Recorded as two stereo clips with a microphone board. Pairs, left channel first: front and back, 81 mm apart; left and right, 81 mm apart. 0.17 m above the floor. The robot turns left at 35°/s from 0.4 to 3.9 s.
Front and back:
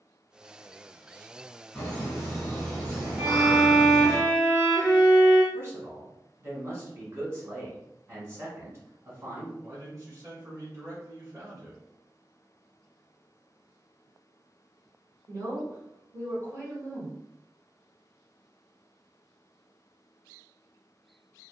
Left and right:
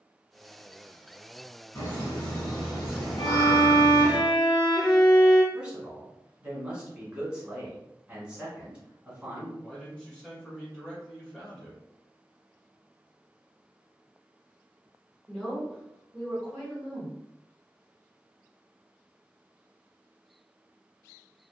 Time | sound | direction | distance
1.8 | laughter | 65° left | 1.2 m
3.2 | a violin | 105° left | 0.9 m
5.5 | a man speaking | 155° right | 1.2 m
9.6 | a man speaking | 165° left | 1.5 m
15.3 | a woman speaking | 160° left | 1.9 m